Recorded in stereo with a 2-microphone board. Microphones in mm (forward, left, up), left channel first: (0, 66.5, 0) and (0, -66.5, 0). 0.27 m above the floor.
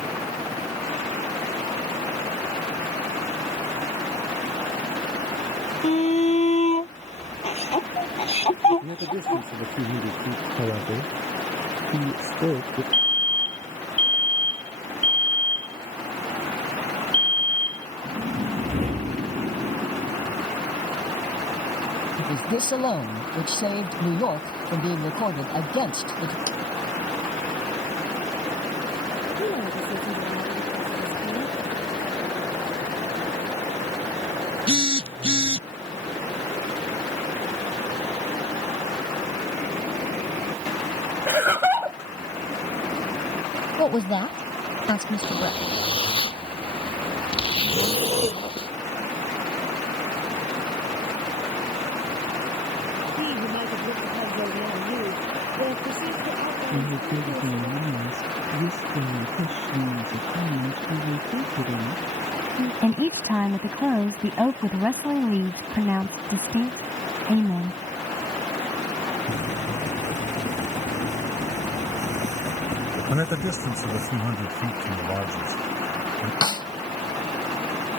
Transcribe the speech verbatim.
Near the distance of a few hundred feet, however, he spoke with It was this alone which saved New York from being recorded against the... What was that? Asked Mister Brett. When recorded by lines, this day questions the times were located in. And each time at the close, the oak with rustling leaves pronounced distinct Amen. When at the distance of a few hundred feet from the lodges,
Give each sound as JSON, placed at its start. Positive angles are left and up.
{"t": 5.8, "sound": "a shout", "side_deg": 55}
{"t": 8.8, "sound": "a man speaking", "side_deg": -80}
{"t": 10.6, "sound": "a man speaking", "side_deg": -15}
{"t": 12.9, "sound": "a fire alarm", "side_deg": 80}
{"t": 18.1, "sound": "a whoosh", "side_deg": -55}
{"t": 22.2, "sound": "a man speaking", "side_deg": 35}
{"t": 26.5, "sound": "a clap", "side_deg": 70}
{"t": 29.4, "sound": "a woman speaking", "side_deg": 45}
{"t": 34.7, "sound": "a phone buzzing", "side_deg": -40}
{"t": 41.3, "sound": "laughter", "side_deg": -15}
{"t": 43.8, "sound": "a woman speaking", "side_deg": 35}
{"t": 45.2, "sound": "a zipper", "side_deg": 40}
{"t": 47.7, "sound": "breathing", "side_deg": -50}
{"t": 53.2, "sound": "a woman speaking", "side_deg": -80}
{"t": 56.7, "sound": "a woman speaking", "side_deg": -55}
{"t": 62.8, "sound": "a woman speaking", "side_deg": -10}
{"t": 69.3, "sound": "boiling", "side_deg": 65}
{"t": 73.1, "sound": "a man speaking", "side_deg": -20}
{"t": 76.4, "sound": "a snare drum", "side_deg": 30}